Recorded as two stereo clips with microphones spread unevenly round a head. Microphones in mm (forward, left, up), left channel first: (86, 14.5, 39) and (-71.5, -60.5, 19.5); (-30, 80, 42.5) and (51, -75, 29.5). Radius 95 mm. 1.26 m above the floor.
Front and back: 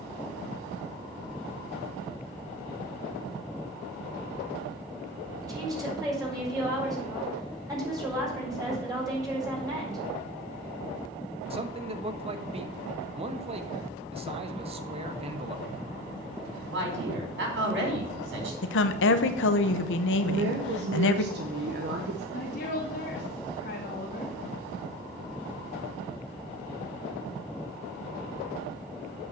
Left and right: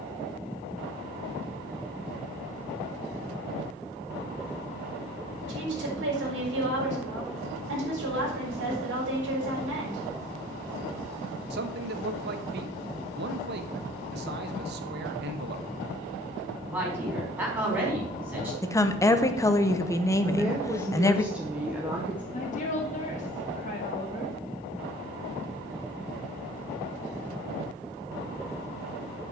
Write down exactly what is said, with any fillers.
Change took place only a few hours ago, and Mister Losbern says that all danger is at an end. Something that looked like beef, one flagrant, the size of a square envelope. My dear, I already sent you. They come every color you could be naming, and every... To me, and I could... My dear old nurse, cried Oliver.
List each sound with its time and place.
5.4 s a woman speaking: 85° right, 4 m
11.5 s a man speaking: 95° right, 1.1 m
16.7 s a man speaking: 140° right, 4.5 m
18.6 s a woman speaking: 45° left, 0.9 m
20.2 s a woman speaking: 145° right, 0.9 m
22.3 s a woman speaking: 70° left, 1.5 m